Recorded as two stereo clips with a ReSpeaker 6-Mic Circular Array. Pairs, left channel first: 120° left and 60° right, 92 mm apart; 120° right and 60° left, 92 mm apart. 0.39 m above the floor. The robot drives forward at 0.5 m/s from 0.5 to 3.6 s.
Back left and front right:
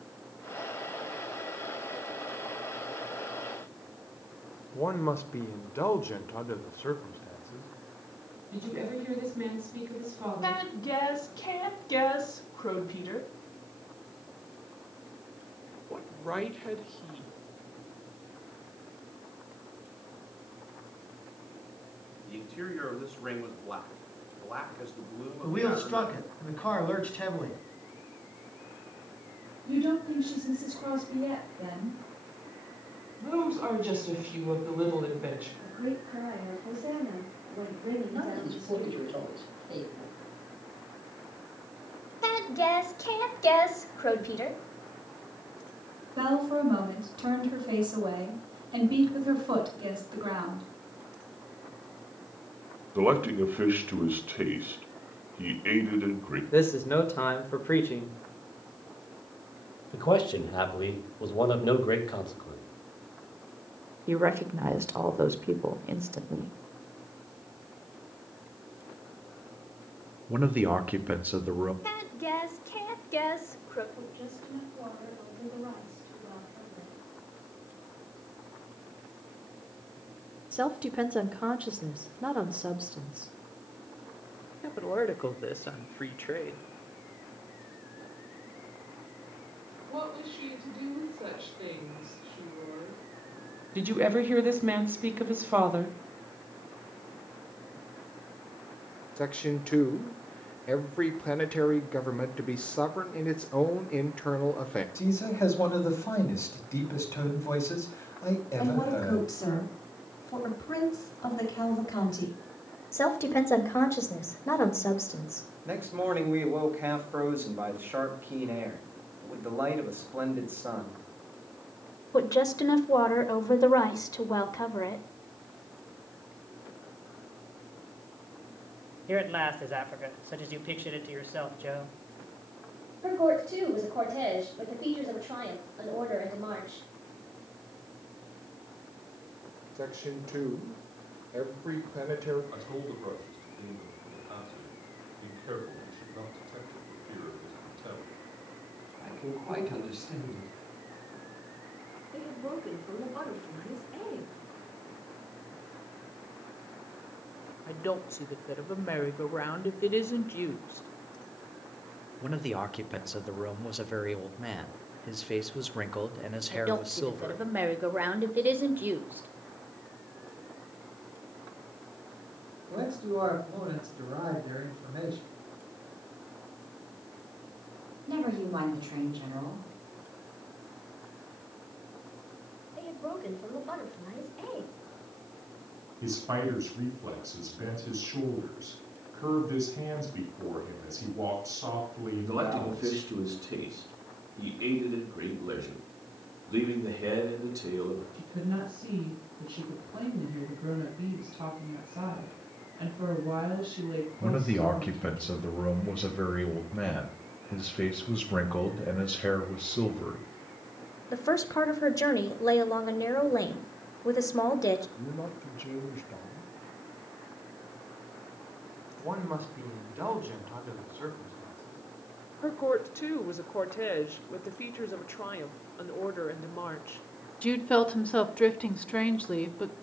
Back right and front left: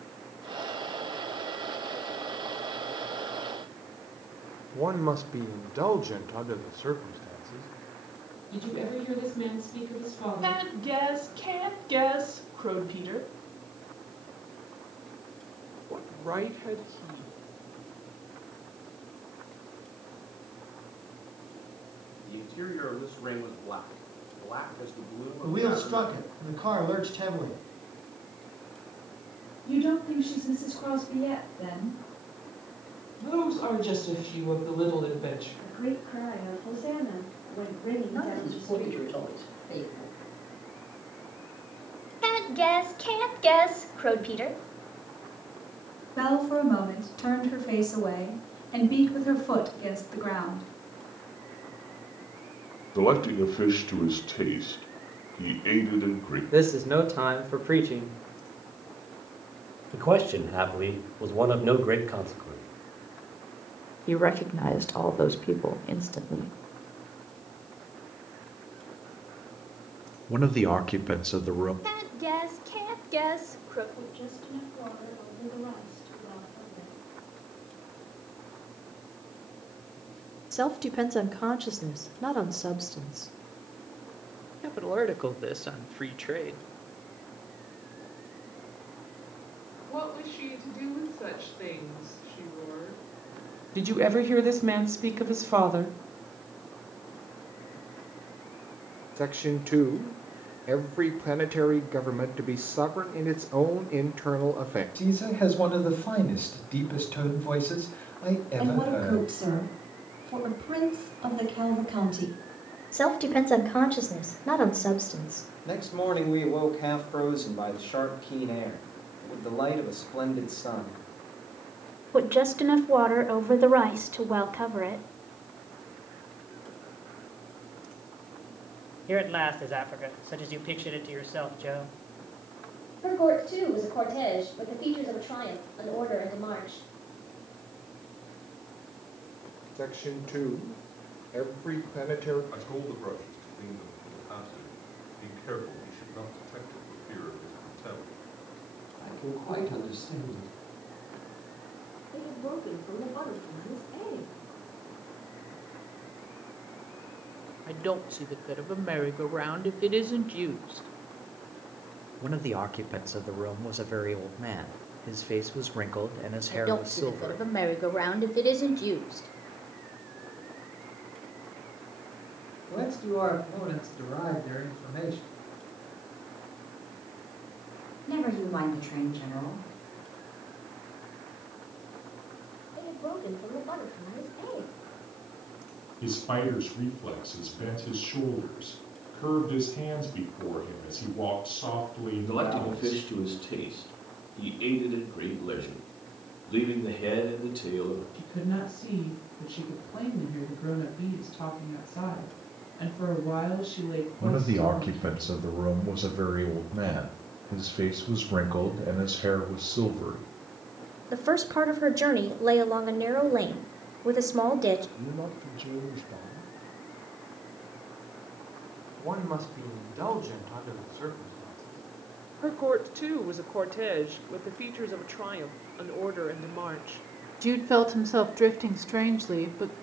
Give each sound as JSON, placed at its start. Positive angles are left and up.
{"t": 4.7, "sound": "a man speaking", "azimuth_deg": 80, "distance_m": 1.0}
{"t": 8.5, "sound": "a woman speaking", "azimuth_deg": -120, "distance_m": 6.5}
{"t": 10.4, "sound": "a woman speaking", "azimuth_deg": 85, "distance_m": 2.5}
{"t": 15.9, "sound": "a woman speaking", "azimuth_deg": 35, "distance_m": 1.4}
{"t": 22.3, "sound": "a man speaking", "azimuth_deg": -150, "distance_m": 3.0}
{"t": 25.4, "sound": "a man speaking", "azimuth_deg": 50, "distance_m": 3.5}
{"t": 29.7, "sound": "a woman speaking", "azimuth_deg": -100, "distance_m": 6.5}
{"t": 33.2, "sound": "a woman speaking", "azimuth_deg": -130, "distance_m": 4.0}
{"t": 35.6, "sound": "a woman speaking", "azimuth_deg": -95, "distance_m": 8.5}
{"t": 38.1, "sound": "a man speaking", "azimuth_deg": -65, "distance_m": 4.5}
{"t": 42.2, "sound": "a woman speaking", "azimuth_deg": 165, "distance_m": 2.0}
{"t": 46.2, "sound": "a woman speaking", "azimuth_deg": -80, "distance_m": 4.5}
{"t": 53.0, "sound": "a man speaking", "azimuth_deg": -120, "distance_m": 1.6}
{"t": 56.5, "sound": "a man speaking", "azimuth_deg": 85, "distance_m": 1.4}
{"t": 59.9, "sound": "a man speaking", "azimuth_deg": 115, "distance_m": 1.7}
{"t": 64.1, "sound": "a woman speaking", "azimuth_deg": -85, "distance_m": 0.8}
{"t": 70.3, "sound": "a man speaking", "azimuth_deg": -55, "distance_m": 0.8}
{"t": 71.8, "sound": "a woman speaking", "azimuth_deg": 85, "distance_m": 1.1}
{"t": 74.0, "sound": "a woman speaking", "azimuth_deg": -120, "distance_m": 7.0}
{"t": 80.5, "sound": "a woman speaking", "azimuth_deg": -20, "distance_m": 0.9}
{"t": 84.6, "sound": "a man speaking", "azimuth_deg": 135, "distance_m": 0.8}
{"t": 89.9, "sound": "a woman speaking", "azimuth_deg": -60, "distance_m": 5.5}
{"t": 93.8, "sound": "a woman speaking", "azimuth_deg": 5, "distance_m": 1.5}
{"t": 99.2, "sound": "a man speaking", "azimuth_deg": 70, "distance_m": 0.8}
{"t": 105.0, "sound": "a man speaking", "azimuth_deg": 170, "distance_m": 2.5}
{"t": 108.6, "sound": "a woman speaking", "azimuth_deg": 80, "distance_m": 5.0}
{"t": 112.9, "sound": "a woman speaking", "azimuth_deg": 170, "distance_m": 1.7}
{"t": 115.7, "sound": "a man speaking", "azimuth_deg": -120, "distance_m": 2.0}
{"t": 122.1, "sound": "a woman speaking", "azimuth_deg": 110, "distance_m": 1.2}
{"t": 129.1, "sound": "a man speaking", "azimuth_deg": 0, "distance_m": 1.4}
{"t": 133.0, "sound": "a woman speaking", "azimuth_deg": -95, "distance_m": 2.5}
{"t": 139.8, "sound": "a man speaking", "azimuth_deg": -70, "distance_m": 1.5}
{"t": 142.5, "sound": "a man speaking", "azimuth_deg": -70, "distance_m": 4.0}
{"t": 149.0, "sound": "a man speaking", "azimuth_deg": -140, "distance_m": 5.0}
{"t": 152.1, "sound": "a woman speaking", "azimuth_deg": -145, "distance_m": 4.5}
{"t": 157.7, "sound": "a woman speaking", "azimuth_deg": 115, "distance_m": 0.8}
{"t": 162.2, "sound": "a man speaking", "azimuth_deg": 25, "distance_m": 0.9}
{"t": 166.5, "sound": "a woman speaking", "azimuth_deg": -110, "distance_m": 1.2}
{"t": 172.7, "sound": "a man speaking", "azimuth_deg": -90, "distance_m": 5.5}
{"t": 178.1, "sound": "a woman speaking", "azimuth_deg": -85, "distance_m": 4.0}
{"t": 182.8, "sound": "a woman speaking", "azimuth_deg": -155, "distance_m": 3.5}
{"t": 186.0, "sound": "a man speaking", "azimuth_deg": -110, "distance_m": 5.5}
{"t": 192.3, "sound": "a man speaking", "azimuth_deg": -105, "distance_m": 3.5}
{"t": 198.1, "sound": "a woman speaking", "azimuth_deg": -85, "distance_m": 8.0}
{"t": 204.2, "sound": "a man speaking", "azimuth_deg": 45, "distance_m": 1.5}
{"t": 211.1, "sound": "a woman speaking", "azimuth_deg": 90, "distance_m": 1.2}
{"t": 215.0, "sound": "a man speaking", "azimuth_deg": 65, "distance_m": 1.7}
{"t": 219.0, "sound": "a man speaking", "azimuth_deg": 5, "distance_m": 2.5}
{"t": 222.4, "sound": "a woman speaking", "azimuth_deg": 95, "distance_m": 0.9}
{"t": 227.4, "sound": "a woman speaking", "azimuth_deg": 60, "distance_m": 0.9}